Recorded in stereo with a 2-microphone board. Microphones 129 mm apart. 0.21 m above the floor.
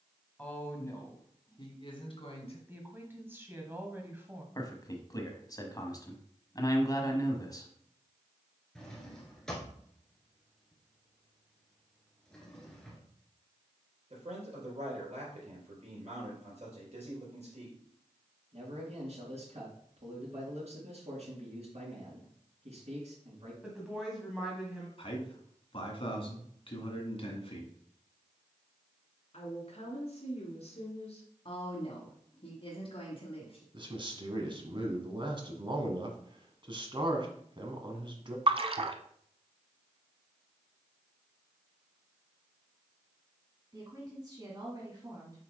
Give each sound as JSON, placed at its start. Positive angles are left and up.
{"t": 0.4, "sound": "a woman speaking", "side_deg": 10, "distance_m": 1.5}
{"t": 2.7, "sound": "a woman speaking", "side_deg": -15, "distance_m": 1.2}
{"t": 4.5, "sound": "a man speaking", "side_deg": 30, "distance_m": 1.1}
{"t": 8.8, "sound": "a drawer", "side_deg": 5, "distance_m": 2.0}
{"t": 14.1, "sound": "a man speaking", "side_deg": -55, "distance_m": 3.5}
{"t": 18.5, "sound": "a man speaking", "side_deg": -60, "distance_m": 3.5}
{"t": 23.6, "sound": "a woman speaking", "side_deg": -5, "distance_m": 1.7}
{"t": 25.0, "sound": "a man speaking", "side_deg": 45, "distance_m": 1.8}
{"t": 29.3, "sound": "a woman speaking", "side_deg": 50, "distance_m": 2.5}
{"t": 31.4, "sound": "a woman speaking", "side_deg": 45, "distance_m": 1.4}
{"t": 33.7, "sound": "a man speaking", "side_deg": -40, "distance_m": 1.4}
{"t": 38.5, "sound": "a splash", "side_deg": -45, "distance_m": 0.6}
{"t": 43.7, "sound": "a woman speaking", "side_deg": -30, "distance_m": 1.5}